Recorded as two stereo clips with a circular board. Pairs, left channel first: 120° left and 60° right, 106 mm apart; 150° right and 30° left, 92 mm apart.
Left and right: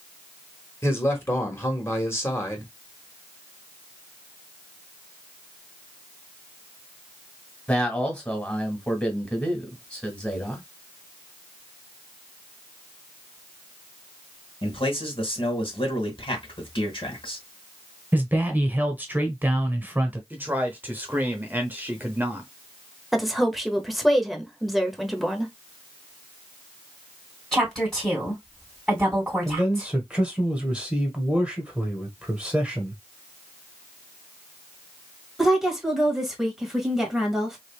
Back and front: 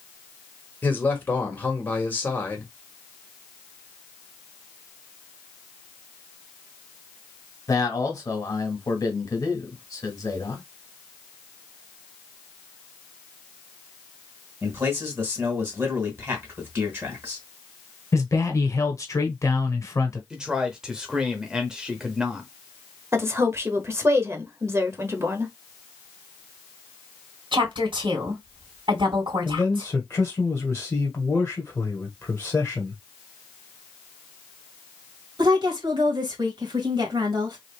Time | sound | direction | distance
0.8 | a man speaking | 165° left | 1.3 m
7.7 | a man speaking | 170° right | 1.4 m
14.6 | a man speaking | 90° left | 2 m
18.1 | a man speaking | 120° right | 1.2 m
20.3 | a man speaking | 35° right | 0.9 m
23.1 | a woman speaking | 25° left | 0.9 m
27.5 | a woman speaking | 30° left | 2.5 m
29.4 | a man speaking | 135° right | 1.2 m
35.4 | a woman speaking | 25° left | 1.9 m